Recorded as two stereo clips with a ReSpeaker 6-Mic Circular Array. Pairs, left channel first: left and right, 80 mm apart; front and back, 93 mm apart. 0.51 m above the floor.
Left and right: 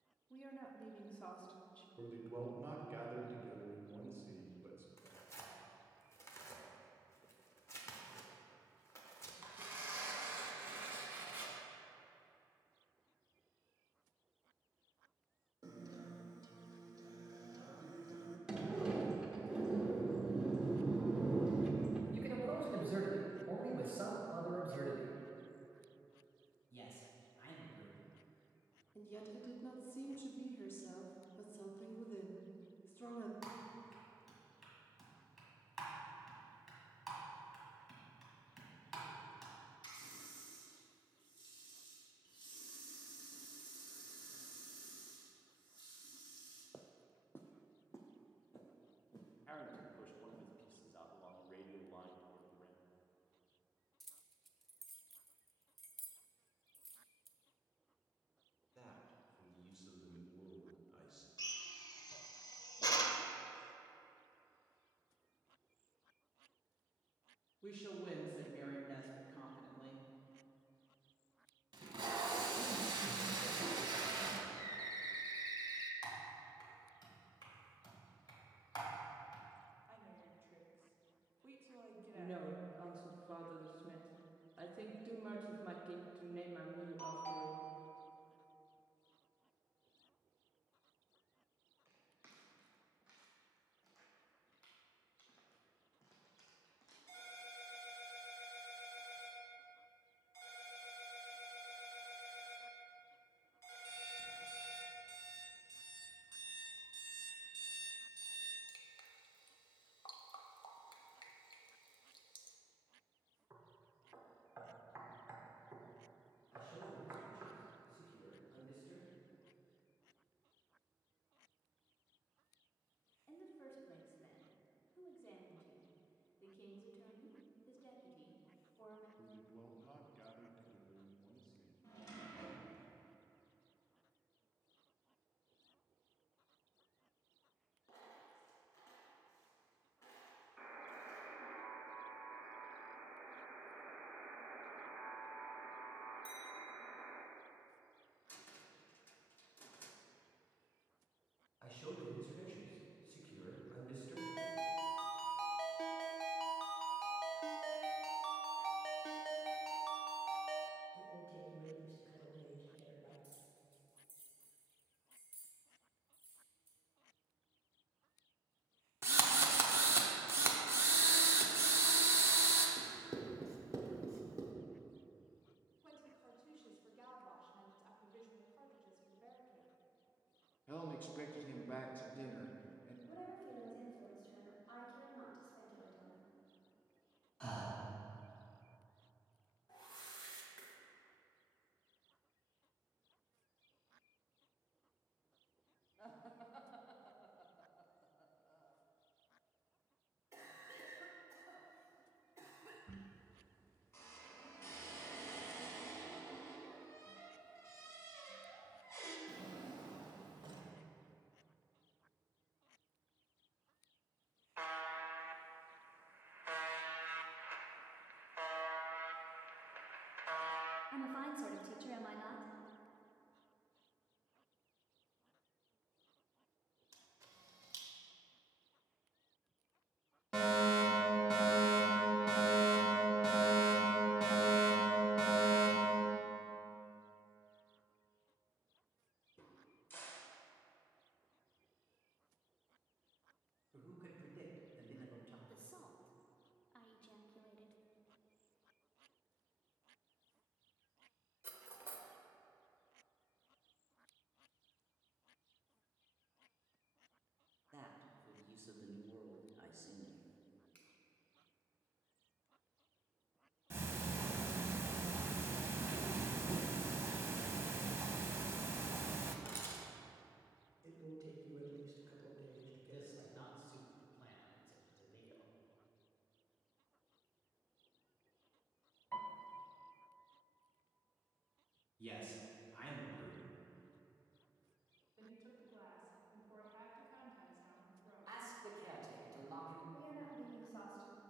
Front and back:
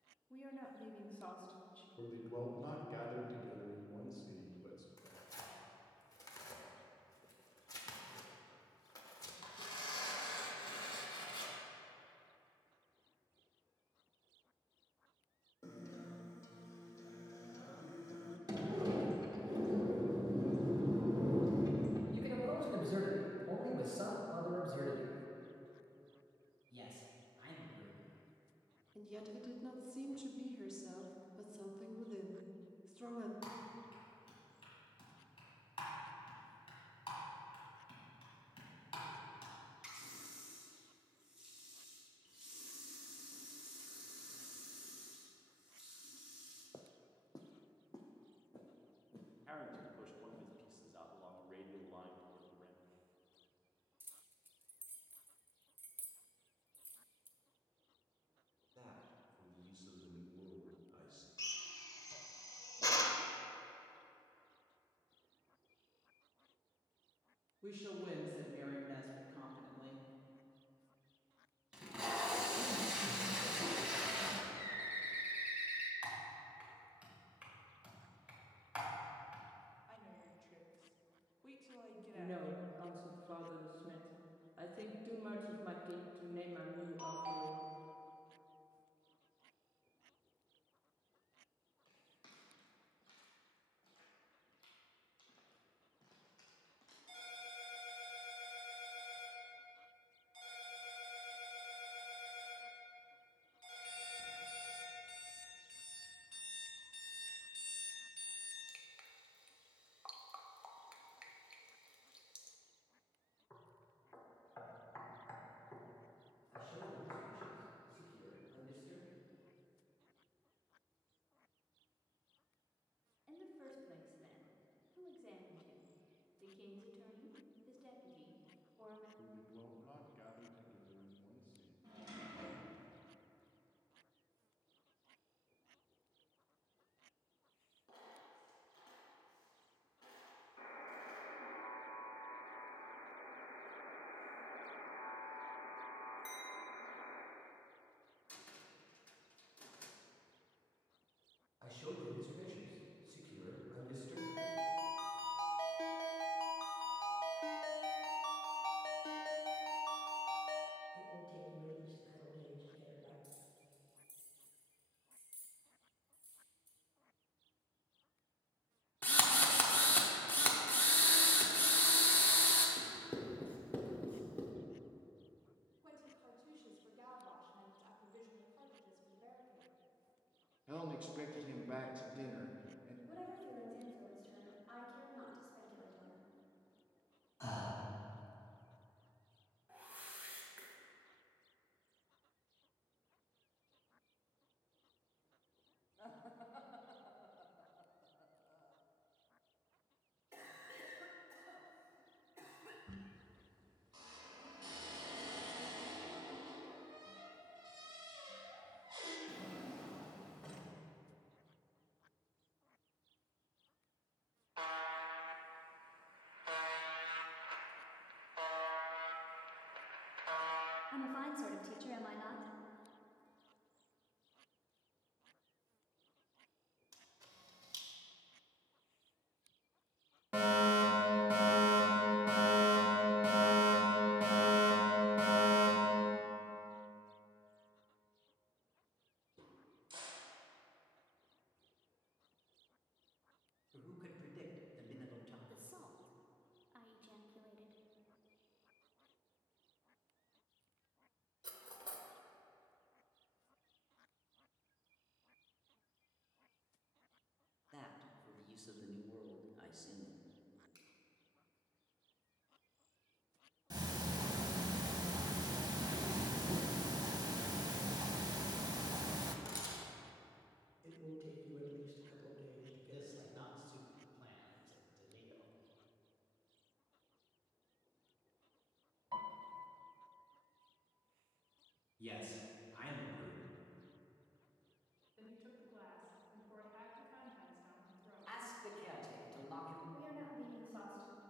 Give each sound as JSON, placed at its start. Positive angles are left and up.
{"t": 0.3, "sound": "a woman speaking", "azimuth_deg": 45, "distance_m": 0.8}
{"t": 2.0, "sound": "a man speaking", "azimuth_deg": -40, "distance_m": 1.2}
{"t": 5.0, "sound": "tearing paper", "azimuth_deg": 40, "distance_m": 0.8}
{"t": 9.4, "sound": "tearing paper", "azimuth_deg": -25, "distance_m": 1.2}
{"t": 15.6, "sound": "a guitar", "azimuth_deg": -55, "distance_m": 0.7}
{"t": 18.5, "sound": "a sliding door", "azimuth_deg": -165, "distance_m": 1.1}
{"t": 22.1, "sound": "a man speaking", "azimuth_deg": -150, "distance_m": 1.4}
{"t": 26.7, "sound": "a man speaking", "azimuth_deg": 145, "distance_m": 2.0}
{"t": 28.9, "sound": "a woman speaking", "azimuth_deg": 105, "distance_m": 0.7}
{"t": 33.4, "sound": "typing on a keyboard", "azimuth_deg": 0, "distance_m": 1.8}
{"t": 39.8, "sound": "a running tap", "azimuth_deg": 95, "distance_m": 2.5}
{"t": 46.7, "sound": "footsteps", "azimuth_deg": 20, "distance_m": 0.6}
{"t": 49.5, "sound": "a man speaking", "azimuth_deg": 115, "distance_m": 0.8}
{"t": 54.0, "sound": "keys jangling", "azimuth_deg": 175, "distance_m": 0.5}
{"t": 58.8, "sound": "a man speaking", "azimuth_deg": -170, "distance_m": 1.3}
{"t": 61.4, "sound": "a drill", "azimuth_deg": 50, "distance_m": 0.5}
{"t": 67.6, "sound": "a woman speaking", "azimuth_deg": 150, "distance_m": 0.8}
{"t": 71.7, "sound": "tape being pulled", "azimuth_deg": -100, "distance_m": 0.9}
{"t": 74.5, "sound": "a bird", "azimuth_deg": -115, "distance_m": 0.8}
{"t": 76.0, "sound": "typing on a keyboard", "azimuth_deg": 105, "distance_m": 1.5}
{"t": 79.9, "sound": "a woman speaking", "azimuth_deg": -85, "distance_m": 0.8}
{"t": 82.1, "sound": "a woman speaking", "azimuth_deg": -145, "distance_m": 0.7}
{"t": 87.0, "sound": "a doorbell", "azimuth_deg": 120, "distance_m": 1.4}
{"t": 91.8, "sound": "footsteps", "azimuth_deg": -30, "distance_m": 2.0}
{"t": 97.1, "sound": "a ringtone", "azimuth_deg": 35, "distance_m": 2.5}
{"t": 103.8, "sound": "an alarm clock", "azimuth_deg": -100, "distance_m": 1.5}
{"t": 108.7, "sound": "dripping", "azimuth_deg": 100, "distance_m": 0.7}
{"t": 113.5, "sound": "knocking", "azimuth_deg": -50, "distance_m": 1.0}
{"t": 116.5, "sound": "a man speaking", "azimuth_deg": 45, "distance_m": 2.5}
{"t": 123.3, "sound": "a woman speaking", "azimuth_deg": 105, "distance_m": 1.1}
{"t": 129.2, "sound": "a man speaking", "azimuth_deg": 25, "distance_m": 0.9}
{"t": 131.8, "sound": "a drawer", "azimuth_deg": 135, "distance_m": 2.0}
{"t": 137.9, "sound": "a dropped coin", "azimuth_deg": 40, "distance_m": 2.5}
{"t": 140.6, "sound": "a buzzer", "azimuth_deg": -5, "distance_m": 1.0}
{"t": 146.2, "sound": "a clink", "azimuth_deg": 95, "distance_m": 2.0}
{"t": 148.3, "sound": "a cupboard door", "azimuth_deg": 55, "distance_m": 0.6}
{"t": 151.6, "sound": "a man speaking", "azimuth_deg": 150, "distance_m": 2.0}
{"t": 154.2, "sound": "a ringtone", "azimuth_deg": 5, "distance_m": 0.7}
{"t": 160.9, "sound": "a man speaking", "azimuth_deg": 30, "distance_m": 2.5}
{"t": 163.2, "sound": "keys jangling", "azimuth_deg": -20, "distance_m": 2.0}
{"t": 169.0, "sound": "a drill", "azimuth_deg": -60, "distance_m": 0.7}
{"t": 172.8, "sound": "writing", "azimuth_deg": -65, "distance_m": 0.9}
{"t": 175.8, "sound": "a woman speaking", "azimuth_deg": -165, "distance_m": 1.2}
{"t": 180.7, "sound": "a man speaking", "azimuth_deg": 120, "distance_m": 0.7}
{"t": 183.1, "sound": "a woman speaking", "azimuth_deg": 85, "distance_m": 2.5}
{"t": 187.4, "sound": "breathing", "azimuth_deg": 25, "distance_m": 1.4}
{"t": 189.7, "sound": "a whoosh", "azimuth_deg": 105, "distance_m": 1.2}
{"t": 196.0, "sound": "laughter", "azimuth_deg": 30, "distance_m": 0.9}
{"t": 200.3, "sound": "a cough", "azimuth_deg": -130, "distance_m": 1.4}
{"t": 202.9, "sound": "a squeak", "azimuth_deg": 145, "distance_m": 1.0}
{"t": 209.3, "sound": "a drawer", "azimuth_deg": -85, "distance_m": 1.1}
{"t": 214.6, "sound": "a buzzer", "azimuth_deg": -150, "distance_m": 0.5}
{"t": 220.9, "sound": "a woman speaking", "azimuth_deg": -55, "distance_m": 0.7}
{"t": 226.9, "sound": "a camera shutter", "azimuth_deg": -135, "distance_m": 1.0}
{"t": 230.3, "sound": "a fire alarm", "azimuth_deg": 160, "distance_m": 1.7}
{"t": 239.4, "sound": "a crack", "azimuth_deg": 150, "distance_m": 0.7}
{"t": 243.7, "sound": "a man speaking", "azimuth_deg": -85, "distance_m": 1.4}
{"t": 245.5, "sound": "a woman speaking", "azimuth_deg": 140, "distance_m": 0.7}
{"t": 251.4, "sound": "cutlery clinking", "azimuth_deg": -145, "distance_m": 0.8}
{"t": 257.7, "sound": "a man speaking", "azimuth_deg": -100, "distance_m": 0.8}
{"t": 260.8, "sound": "a finger snap", "azimuth_deg": 155, "distance_m": 1.2}
{"t": 263.7, "sound": "ticking", "azimuth_deg": -140, "distance_m": 0.5}
{"t": 269.4, "sound": "a camera shutter", "azimuth_deg": 35, "distance_m": 1.0}
{"t": 270.8, "sound": "a man speaking", "azimuth_deg": -120, "distance_m": 1.5}
{"t": 272.7, "sound": "a man speaking", "azimuth_deg": 145, "distance_m": 1.7}
{"t": 279.1, "sound": "a piano", "azimuth_deg": 150, "distance_m": 0.6}
{"t": 282.0, "sound": "a man speaking", "azimuth_deg": 45, "distance_m": 1.2}
{"t": 285.2, "sound": "a woman speaking", "azimuth_deg": -110, "distance_m": 1.6}
{"t": 288.3, "sound": "a man speaking", "azimuth_deg": -85, "distance_m": 1.5}
{"t": 289.9, "sound": "a woman speaking", "azimuth_deg": 110, "distance_m": 2.5}